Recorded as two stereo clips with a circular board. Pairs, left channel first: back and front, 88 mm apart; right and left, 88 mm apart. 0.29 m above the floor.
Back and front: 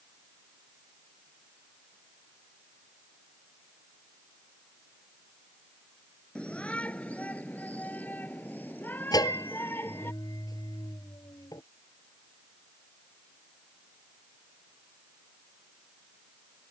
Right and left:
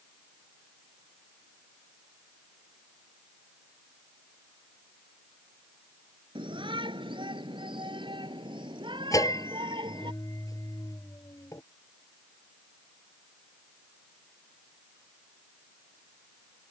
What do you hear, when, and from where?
6.3 s a shout: 105° left; by 10.1 s 115° left
9.1 s a bell: 140° right